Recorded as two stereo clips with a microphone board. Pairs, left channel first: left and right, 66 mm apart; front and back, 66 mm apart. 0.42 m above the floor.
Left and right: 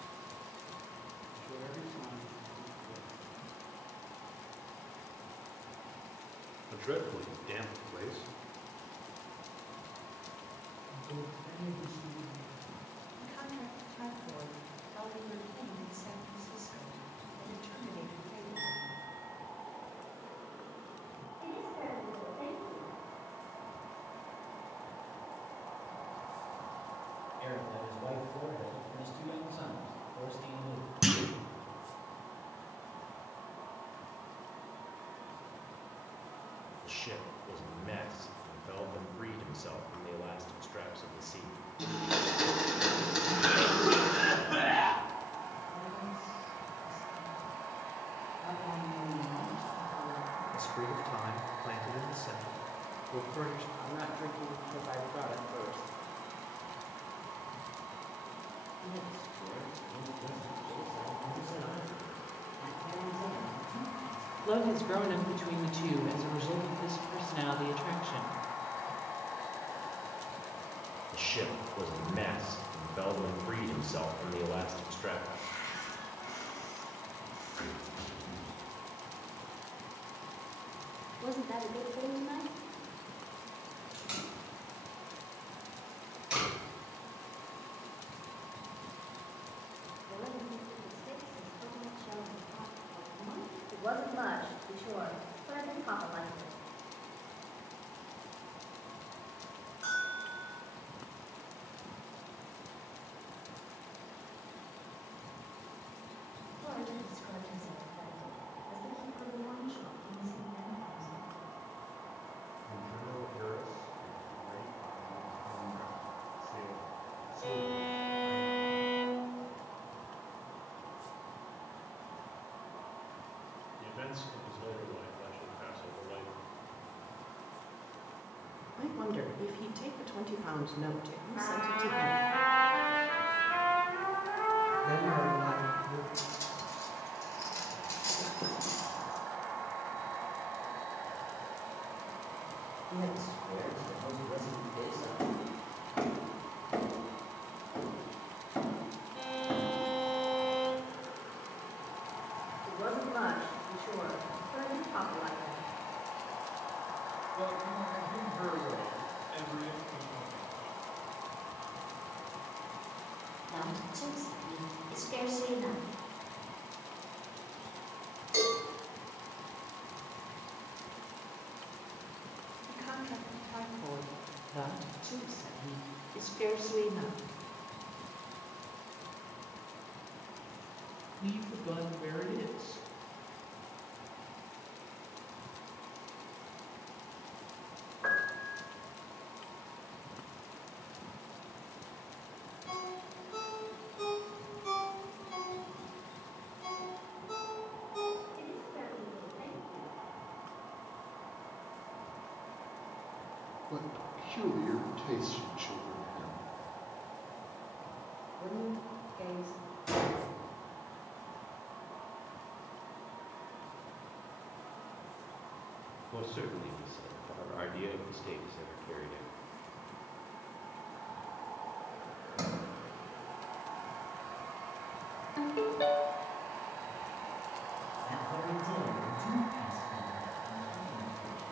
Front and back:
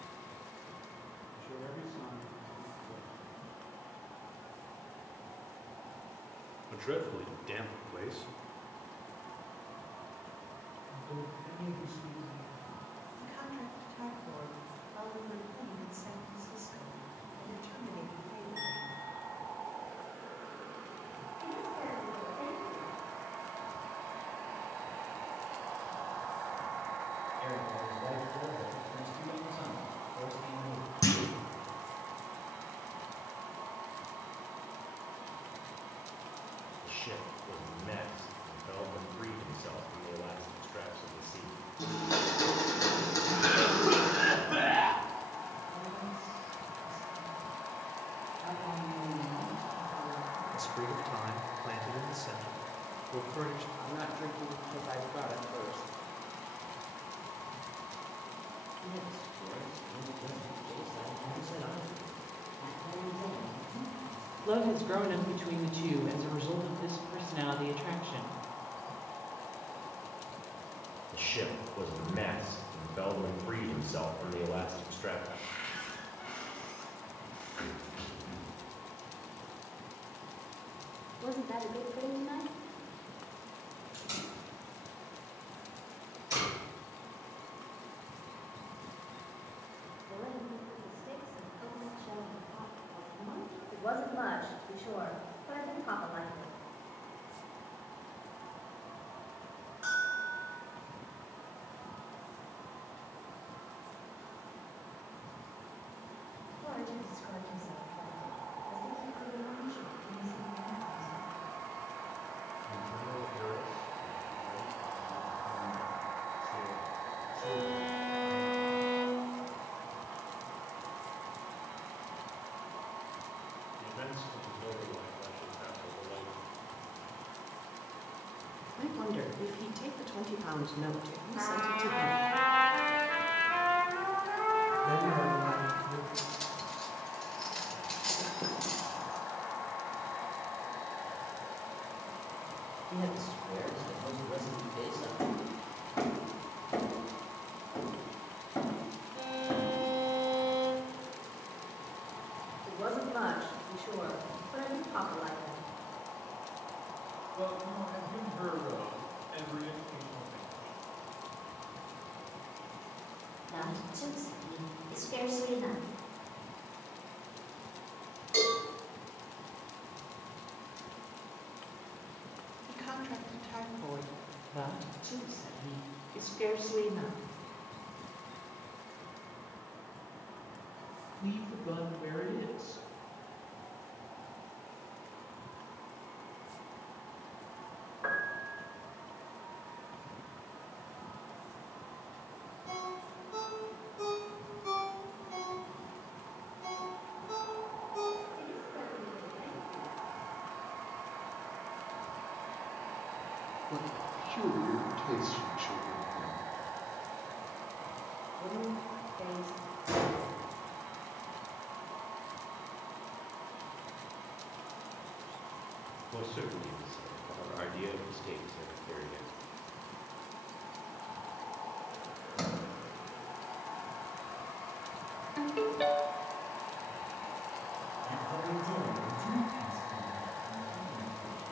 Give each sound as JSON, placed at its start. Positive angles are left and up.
{"t": 1.3, "sound": "a man speaking", "azimuth_deg": -10, "distance_m": 2.5}
{"t": 6.7, "sound": "a man speaking", "azimuth_deg": -120, "distance_m": 0.8}
{"t": 10.9, "sound": "a man speaking", "azimuth_deg": 150, "distance_m": 2.5}
{"t": 13.2, "sound": "a woman speaking", "azimuth_deg": 160, "distance_m": 1.3}
{"t": 18.6, "sound": "a clink", "azimuth_deg": -150, "distance_m": 3.0}
{"t": 21.4, "sound": "a woman speaking", "azimuth_deg": -135, "distance_m": 2.5}
{"t": 27.4, "sound": "a man speaking", "azimuth_deg": 135, "distance_m": 1.8}
{"t": 31.0, "sound": "a clunk", "azimuth_deg": -5, "distance_m": 0.7}
{"t": 36.8, "sound": "a man speaking", "azimuth_deg": 5, "distance_m": 0.9}
{"t": 41.8, "sound": "a blender", "azimuth_deg": -10, "distance_m": 1.5}
{"t": 43.3, "sound": "a cough", "azimuth_deg": 175, "distance_m": 1.2}
{"t": 45.7, "sound": "a woman speaking", "azimuth_deg": -170, "distance_m": 3.0}
{"t": 50.5, "sound": "a man speaking", "azimuth_deg": 85, "distance_m": 0.7}
{"t": 53.8, "sound": "a woman speaking", "azimuth_deg": -100, "distance_m": 1.0}
{"t": 58.8, "sound": "a man speaking", "azimuth_deg": 110, "distance_m": 1.0}
{"t": 62.6, "sound": "a man speaking", "azimuth_deg": 10, "distance_m": 2.5}
{"t": 64.5, "sound": "a woman speaking", "azimuth_deg": 150, "distance_m": 0.8}
{"t": 71.1, "sound": "a man speaking", "azimuth_deg": 20, "distance_m": 1.0}
{"t": 75.3, "sound": "a cupboard door", "azimuth_deg": 65, "distance_m": 1.1}
{"t": 81.2, "sound": "a woman speaking", "azimuth_deg": -15, "distance_m": 0.8}
{"t": 83.9, "sound": "tape being pulled", "azimuth_deg": -165, "distance_m": 3.5}
{"t": 90.1, "sound": "a woman speaking", "azimuth_deg": -175, "distance_m": 1.4}
{"t": 93.7, "sound": "a woman speaking", "azimuth_deg": -30, "distance_m": 2.0}
{"t": 99.8, "sound": "a bell", "azimuth_deg": 130, "distance_m": 3.5}
{"t": 106.5, "sound": "a woman speaking", "azimuth_deg": 15, "distance_m": 2.0}
{"t": 112.7, "sound": "a man speaking", "azimuth_deg": -70, "distance_m": 3.5}
{"t": 117.4, "sound": "a violin", "azimuth_deg": 135, "distance_m": 1.0}
{"t": 123.8, "sound": "a man speaking", "azimuth_deg": -25, "distance_m": 1.3}
{"t": 128.8, "sound": "a woman speaking", "azimuth_deg": -115, "distance_m": 0.8}
{"t": 131.3, "sound": "a trumpet", "azimuth_deg": 135, "distance_m": 2.0}
{"t": 134.8, "sound": "a woman speaking", "azimuth_deg": -30, "distance_m": 1.2}
{"t": 136.1, "sound": "cutlery clinking", "azimuth_deg": 75, "distance_m": 0.8}
{"t": 142.9, "sound": "a man speaking", "azimuth_deg": -95, "distance_m": 2.0}
{"t": 145.2, "sound": "hammering", "azimuth_deg": 25, "distance_m": 1.9}
{"t": 149.2, "sound": "a violin", "azimuth_deg": 170, "distance_m": 0.6}
{"t": 152.7, "sound": "a woman speaking", "azimuth_deg": 105, "distance_m": 1.4}
{"t": 157.3, "sound": "a man speaking", "azimuth_deg": -155, "distance_m": 2.0}
{"t": 163.5, "sound": "a woman speaking", "azimuth_deg": 5, "distance_m": 1.8}
{"t": 168.3, "sound": "a cowbell", "azimuth_deg": -50, "distance_m": 2.5}
{"t": 172.7, "sound": "a woman speaking", "azimuth_deg": -90, "distance_m": 0.9}
{"t": 174.5, "sound": "a woman speaking", "azimuth_deg": 40, "distance_m": 0.9}
{"t": 181.2, "sound": "a woman speaking", "azimuth_deg": 10, "distance_m": 3.0}
{"t": 188.0, "sound": "a piano", "azimuth_deg": 165, "distance_m": 1.1}
{"t": 192.7, "sound": "a ringtone", "azimuth_deg": 175, "distance_m": 3.5}
{"t": 198.3, "sound": "a woman speaking", "azimuth_deg": 150, "distance_m": 3.0}
{"t": 203.7, "sound": "a man speaking", "azimuth_deg": -140, "distance_m": 1.1}
{"t": 208.4, "sound": "a woman speaking", "azimuth_deg": -145, "distance_m": 2.0}
{"t": 209.9, "sound": "a gunshot", "azimuth_deg": 170, "distance_m": 3.0}
{"t": 216.1, "sound": "a man speaking", "azimuth_deg": 50, "distance_m": 0.8}
{"t": 222.4, "sound": "a sliding door", "azimuth_deg": -90, "distance_m": 0.9}
{"t": 225.4, "sound": "a ringtone", "azimuth_deg": 90, "distance_m": 0.9}
{"t": 228.0, "sound": "a man speaking", "azimuth_deg": 140, "distance_m": 3.5}